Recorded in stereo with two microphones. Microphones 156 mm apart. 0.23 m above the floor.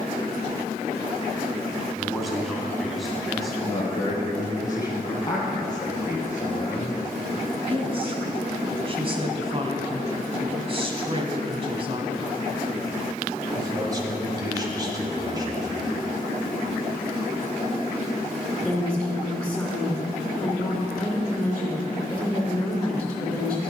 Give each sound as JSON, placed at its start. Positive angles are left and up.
{"t": 1.9, "sound": "a man speaking", "side_deg": 0, "distance_m": 1.9}
{"t": 3.7, "sound": "a man speaking", "side_deg": 25, "distance_m": 1.4}
{"t": 7.6, "sound": "a woman speaking", "side_deg": -40, "distance_m": 1.4}
{"t": 13.6, "sound": "a man speaking", "side_deg": -25, "distance_m": 1.6}
{"t": 18.6, "sound": "a woman speaking", "side_deg": 25, "distance_m": 2.5}